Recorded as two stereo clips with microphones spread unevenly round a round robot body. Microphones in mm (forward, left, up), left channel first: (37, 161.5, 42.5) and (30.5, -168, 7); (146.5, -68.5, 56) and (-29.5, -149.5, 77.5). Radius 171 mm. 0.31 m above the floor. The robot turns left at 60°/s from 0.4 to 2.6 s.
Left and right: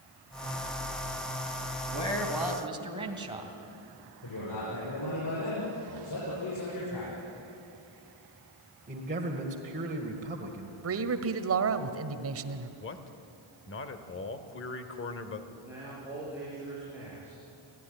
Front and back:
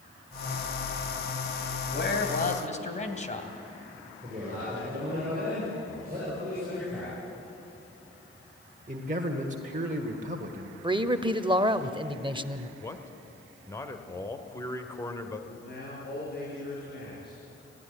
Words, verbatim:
Where was Mister Renshaw? In governments purely Republican. Bree repeated Laura with indignation. What? Not at all? Weary corner, but... Now, hold dangerous stance.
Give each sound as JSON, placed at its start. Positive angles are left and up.
{"t": 1.9, "sound": "a man speaking", "azimuth_deg": 20, "distance_m": 3.0}
{"t": 4.2, "sound": "a man speaking", "azimuth_deg": 125, "distance_m": 8.5}
{"t": 8.9, "sound": "a man speaking", "azimuth_deg": -130, "distance_m": 1.8}
{"t": 10.8, "sound": "a man speaking", "azimuth_deg": -90, "distance_m": 1.3}
{"t": 12.8, "sound": "a man speaking", "azimuth_deg": 75, "distance_m": 1.5}
{"t": 15.5, "sound": "a man speaking", "azimuth_deg": -5, "distance_m": 7.5}